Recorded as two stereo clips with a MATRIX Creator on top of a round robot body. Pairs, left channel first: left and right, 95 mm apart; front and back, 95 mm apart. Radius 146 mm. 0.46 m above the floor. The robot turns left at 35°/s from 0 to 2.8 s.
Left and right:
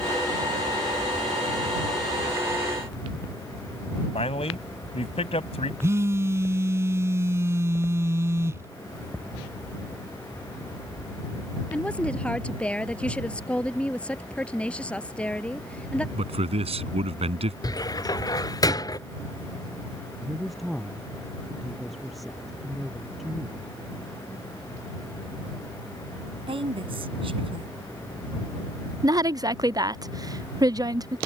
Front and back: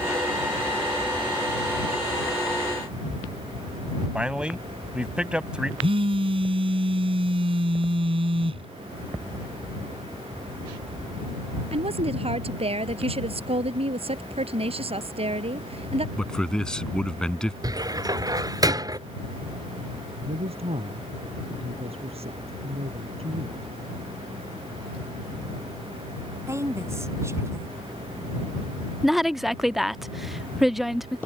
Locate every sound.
4.2 s a man speaking: 100° left
5.8 s a phone buzzing: 155° right
11.7 s a woman speaking: 170° left
16.1 s a man speaking: 80° right
17.6 s a cupboard door: 135° left
20.1 s a man speaking: straight behind
26.5 s a woman speaking: 120° right
29.0 s a woman speaking: 95° right